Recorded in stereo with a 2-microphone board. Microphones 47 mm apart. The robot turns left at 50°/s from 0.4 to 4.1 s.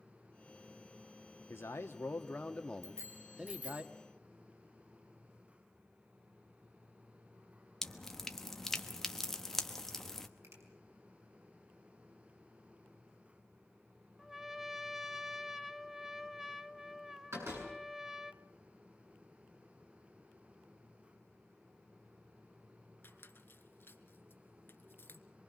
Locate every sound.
1.5 s a man speaking: 80° left, 1.3 m; by 3.8 s 35° right, 1.3 m
2.8 s a bicycle bell: 70° right (ahead or behind), 3.5 m; by 3.9 s 20° right (ahead or behind), 3.5 m
7.8 s dripping: 10° left (ahead or behind), 1.2 m
10.4 s a finger snap: 85° right, 5.5 m
14.2 s a trumpet: 5° right (ahead or behind), 0.8 m
17.3 s a door slam: 70° right (ahead or behind), 8 m
23.0 s a squeak: 50° left (ahead or behind), 1.1 m